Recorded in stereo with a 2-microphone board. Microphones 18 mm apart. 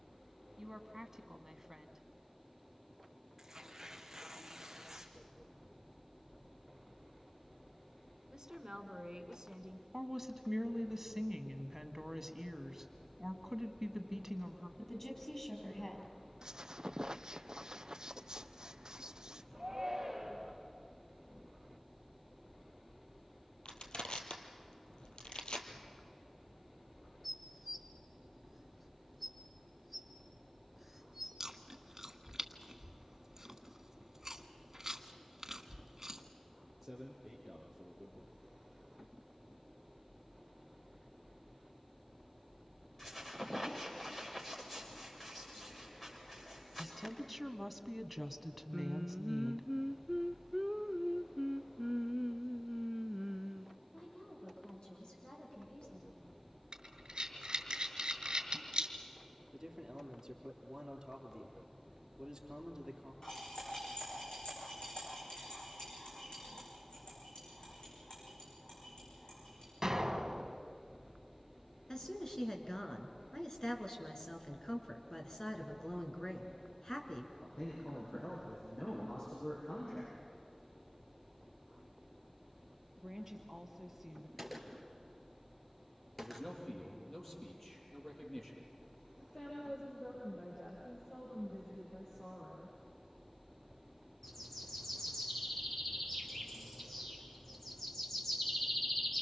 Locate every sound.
0.6 s a woman speaking: 30° right (ahead or behind), 1.3 m
3.4 s tearing paper: 30° right (ahead or behind), 2.5 m
8.3 s a woman speaking: 50° right (ahead or behind), 2 m
9.9 s a woman speaking: 20° right (ahead or behind), 1.4 m
14.8 s a woman speaking: 25° left (ahead or behind), 5 m
16.4 s a squeak: 55° right (ahead or behind), 0.7 m
19.5 s a shout: 20° right (ahead or behind), 4 m
23.6 s crushing: 80° left, 1.9 m
27.2 s dishes clattering: 15° right (ahead or behind), 1.7 m
31.4 s chewing: 20° right (ahead or behind), 1.3 m
36.8 s a man speaking: 5° right (ahead or behind), 3 m
43.0 s a squeak: 5° left (ahead or behind), 6 m
46.8 s a woman speaking: 5° right (ahead or behind), 1.1 m
48.7 s singing: 30° right (ahead or behind), 0.5 m
53.9 s a woman speaking: 60° left (ahead or behind), 9 m
56.7 s breathing: 60° right (ahead or behind), 2.5 m
59.5 s a man speaking: 45° right (ahead or behind), 3 m
63.2 s cutlery clinking: 75° left (ahead or behind), 8.5 m
69.8 s an explosion: 25° right (ahead or behind), 1.3 m
71.9 s a woman speaking: 35° left (ahead or behind), 3 m
77.4 s a man speaking: 70° left (ahead or behind), 6 m
83.0 s a woman speaking: 20° right (ahead or behind), 4 m
84.4 s a gunshot: 5° right (ahead or behind), 2.5 m
86.2 s a man speaking: 15° left (ahead or behind), 6 m
89.2 s a woman speaking: 50° left (ahead or behind), 6 m
94.2 s a bird: 10° left (ahead or behind), 4 m